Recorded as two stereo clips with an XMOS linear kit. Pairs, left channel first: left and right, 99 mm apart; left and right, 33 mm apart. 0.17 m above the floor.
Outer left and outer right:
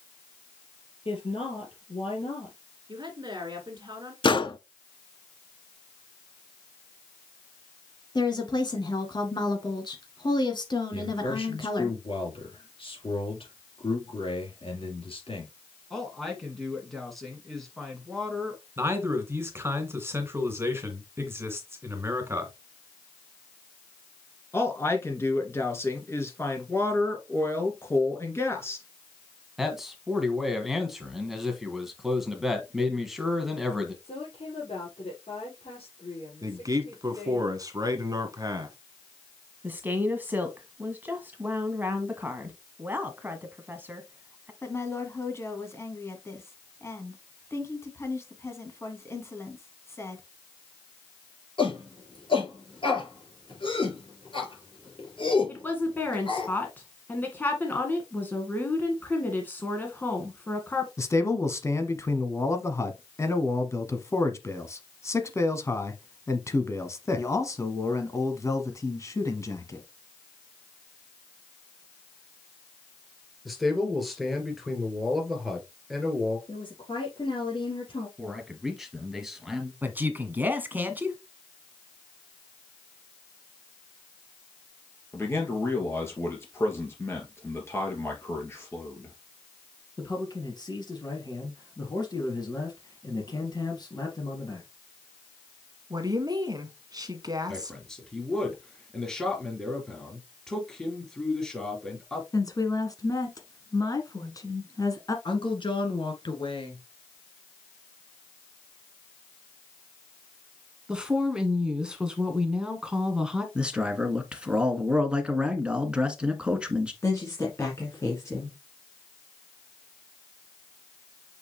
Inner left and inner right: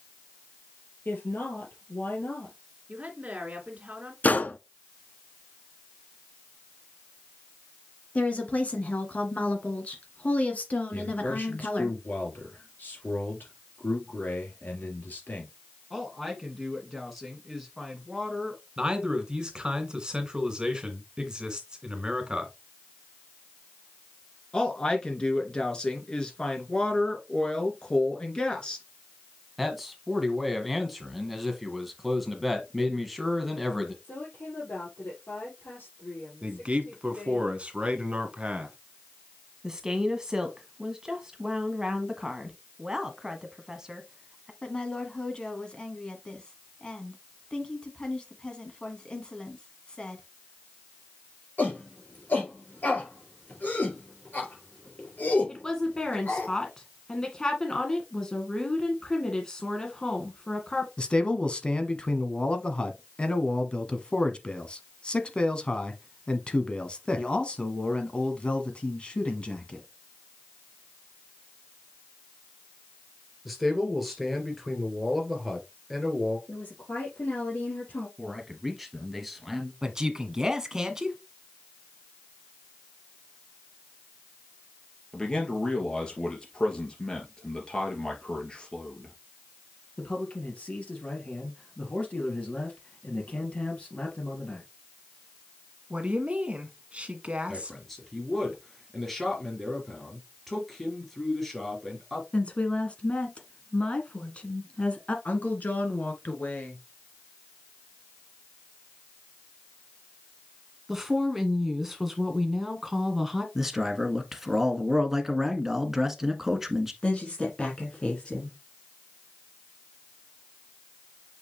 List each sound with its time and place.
1.1 s a woman speaking: 70° left (ahead or behind), 3.5 m
2.9 s a woman speaking: 45° right (ahead or behind), 2.5 m
4.2 s a gunshot: 55° left (ahead or behind), 0.5 m
8.2 s a woman speaking: 45° left (ahead or behind), 1.8 m
10.9 s a man speaking: 65° left (ahead or behind), 4 m
15.9 s a woman speaking: centre (ahead or behind), 1.6 m
18.8 s a man speaking: 25° right (ahead or behind), 2 m
24.5 s a woman speaking: 25° left (ahead or behind), 2.5 m
29.6 s a man speaking: 5° right (ahead or behind), 1.5 m
34.0 s a woman speaking: 75° left (ahead or behind), 4.5 m
36.4 s a man speaking: 35° right (ahead or behind), 1.4 m
39.6 s a woman speaking: 20° right (ahead or behind), 1.6 m
42.8 s a woman speaking: 20° right (ahead or behind), 1.0 m
44.6 s a woman speaking: 25° left (ahead or behind), 1.7 m
51.6 s a shout: 60° left (ahead or behind), 4 m
55.5 s a woman speaking: 20° left (ahead or behind), 1.7 m
61.0 s a man speaking: 30° left (ahead or behind), 1.1 m
67.2 s a man speaking: 30° left (ahead or behind), 1.7 m
73.5 s a man speaking: centre (ahead or behind), 2.5 m
76.5 s a woman speaking: 60° left (ahead or behind), 3.5 m
78.2 s a man speaking: 5° right (ahead or behind), 2.5 m
79.8 s a man speaking: 20° right (ahead or behind), 1.2 m
85.1 s a man speaking: 25° left (ahead or behind), 3 m
90.0 s a man speaking: 45° left (ahead or behind), 3.5 m
95.9 s a woman speaking: 40° right (ahead or behind), 1.5 m
97.5 s a man speaking: 5° left (ahead or behind), 3.5 m
102.3 s a woman speaking: 35° left (ahead or behind), 1.6 m
105.2 s a woman speaking: 55° left (ahead or behind), 2.0 m
110.9 s a woman speaking: 10° right (ahead or behind), 1.6 m
113.5 s a man speaking: 10° right (ahead or behind), 1.5 m
117.0 s a woman speaking: 30° left (ahead or behind), 2.5 m